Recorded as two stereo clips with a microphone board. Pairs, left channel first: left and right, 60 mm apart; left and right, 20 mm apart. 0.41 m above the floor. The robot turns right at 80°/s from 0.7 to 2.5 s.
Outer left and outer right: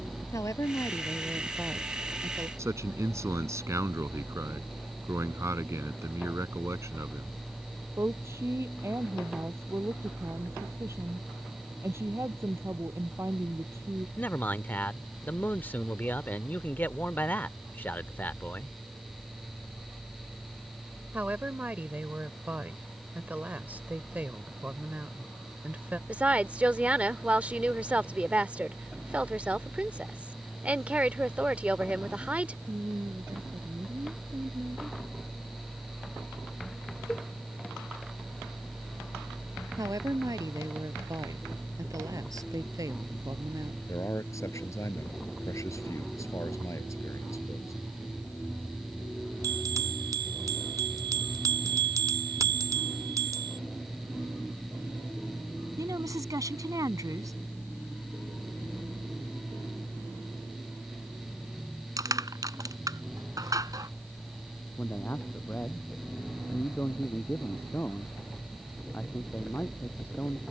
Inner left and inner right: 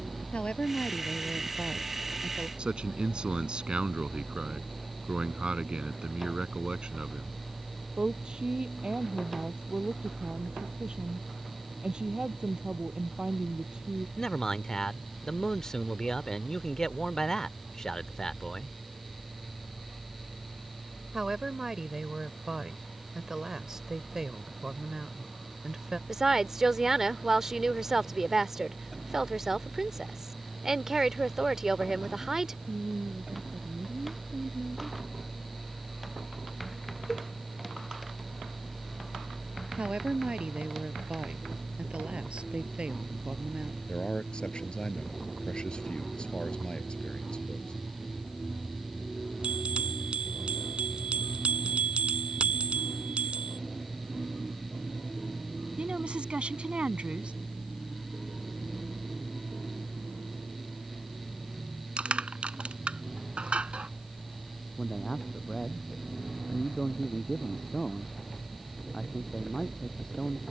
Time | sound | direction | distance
0.3 | a woman speaking | 120° left | ?
2.6 | a man speaking | 50° right (ahead or behind) | ?
8.0 | a woman speaking | 45° right (ahead or behind) | ?
14.2 | a man speaking | 30° left (ahead or behind) | ?
21.1 | a woman speaking | 30° right (ahead or behind) | ?
26.1 | a woman speaking | 20° right (ahead or behind) | ?
32.7 | a woman speaking | 50° right (ahead or behind) | ?
37.1 | a cowbell | 20° left (ahead or behind) | ?
39.8 | a woman speaking | 70° right (ahead or behind) | ?
43.9 | a man speaking | 55° left (ahead or behind) | ?
49.4 | a bell | 80° right | ?
55.8 | a woman speaking | 70° right (ahead or behind) | ?
62.0 | crushing | 75° right (ahead or behind) | ?
64.8 | a man speaking | 35° left (ahead or behind) | ?